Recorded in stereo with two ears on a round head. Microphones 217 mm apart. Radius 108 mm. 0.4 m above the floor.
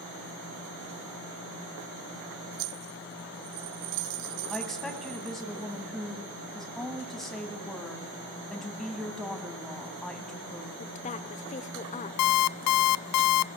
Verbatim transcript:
I expect you to visit a woman who has only to say the word and to be your daughter-in-law, I interposed. Back with Facebook up.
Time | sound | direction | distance
4.5 | a woman speaking | centre (ahead or behind) | 3 m
10.8 | a woman speaking | 30° left (ahead or behind) | 1.0 m
12.2 | an alarm clock | 70° left (ahead or behind) | 0.5 m